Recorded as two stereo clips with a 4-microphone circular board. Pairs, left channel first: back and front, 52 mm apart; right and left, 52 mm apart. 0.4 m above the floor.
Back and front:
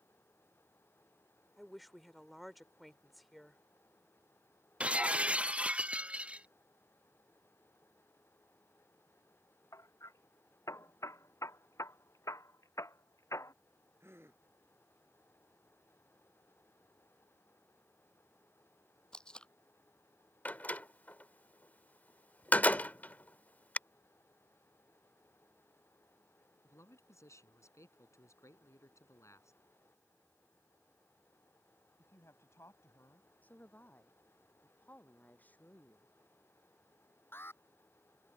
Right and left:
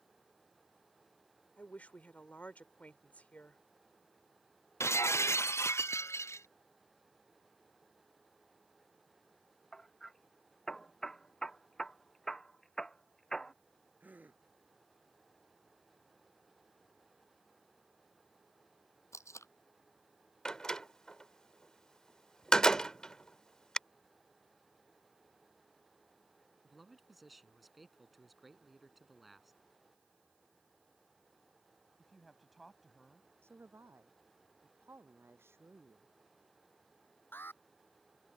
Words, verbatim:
I wish we had a large acquaintance here. The beloved physician was faithful to his great leader to the last. If you have to talk to her, so have I. Appalling, I assure you.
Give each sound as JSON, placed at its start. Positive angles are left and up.
{"t": 1.6, "sound": "a woman speaking", "azimuth_deg": -90}
{"t": 4.8, "sound": "breaking glass", "azimuth_deg": -65}
{"t": 9.7, "sound": "hammering", "azimuth_deg": -175}
{"t": 14.0, "sound": "a gasp", "azimuth_deg": 35}
{"t": 19.1, "sound": "tape being pulled", "azimuth_deg": -105}
{"t": 20.4, "sound": "a door slam", "azimuth_deg": -155}
{"t": 26.6, "sound": "a man speaking", "azimuth_deg": 180}
{"t": 32.0, "sound": "a man speaking", "azimuth_deg": 180}
{"t": 33.4, "sound": "a woman speaking", "azimuth_deg": 125}
{"t": 37.3, "sound": "an alarm", "azimuth_deg": -135}